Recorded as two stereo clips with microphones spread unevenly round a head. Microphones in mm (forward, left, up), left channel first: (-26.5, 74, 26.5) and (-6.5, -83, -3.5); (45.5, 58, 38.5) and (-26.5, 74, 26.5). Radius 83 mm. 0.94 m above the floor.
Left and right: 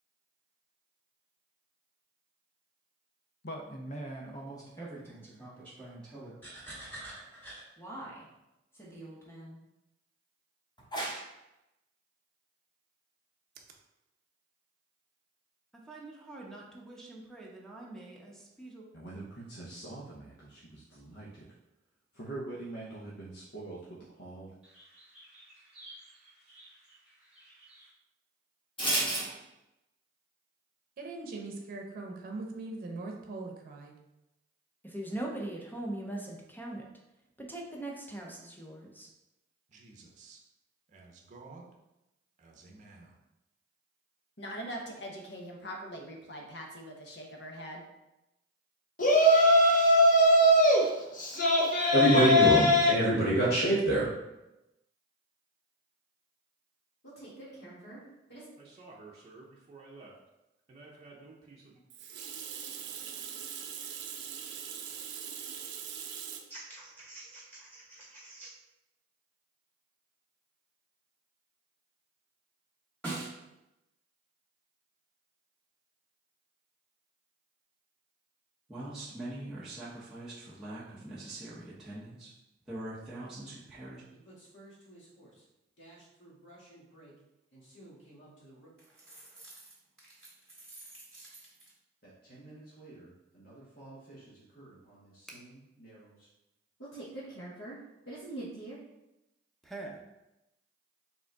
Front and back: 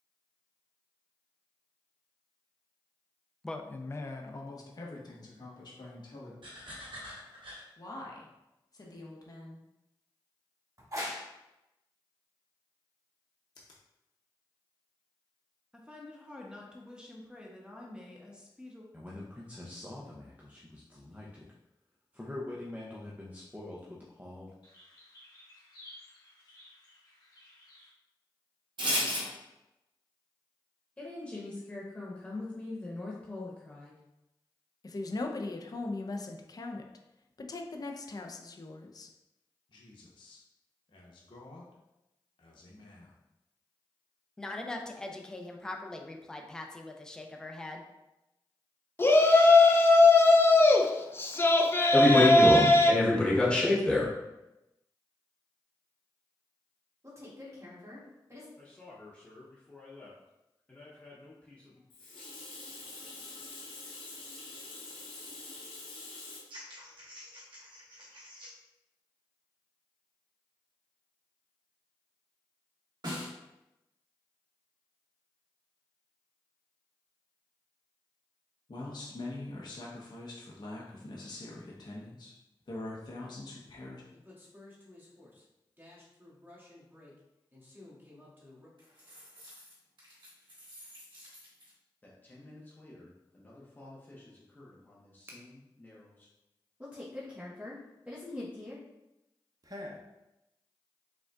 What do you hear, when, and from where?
3.4 s a man speaking: 80° left, 0.6 m; by 6.3 s 10° left, 2 m
6.4 s breathing: 170° left, 1.9 m
7.8 s a woman speaking: 15° left, 1.1 m
10.8 s a crack: 165° left, 1.3 m
13.6 s a finger snap: 60° right, 0.6 m
15.7 s a woman speaking: 155° right, 0.7 m
18.9 s a man speaking: 105° left, 0.7 m
24.6 s a bird: 5° left, 1.3 m
28.8 s a rattle: 155° left, 1.3 m
31.0 s a woman speaking: 95° right, 0.7 m
34.8 s a woman speaking: 10° left, 0.6 m
39.7 s a man speaking: 45° right, 0.8 m
44.4 s a woman speaking: 75° left, 0.7 m
49.0 s a shout: 50° left, 0.8 m
51.9 s a man speaking: 70° left, 1.8 m
57.0 s a woman speaking: 120° left, 2 m
58.6 s a man speaking: 85° right, 0.6 m
61.9 s a running tap: 55° right, 0.5 m
66.5 s scissors: 175° left, 1.5 m
73.0 s a snare drum: 175° right, 1.7 m
78.7 s a man speaking: 5° right, 0.8 m
84.1 s a man speaking: 105° left, 1.9 m
88.8 s keys jangling: 175° right, 2 m
92.0 s a man speaking: 55° left, 1.1 m
95.3 s a finger snap: 165° right, 0.6 m
96.8 s a woman speaking: 100° left, 1.0 m
99.6 s a man speaking: 170° right, 0.6 m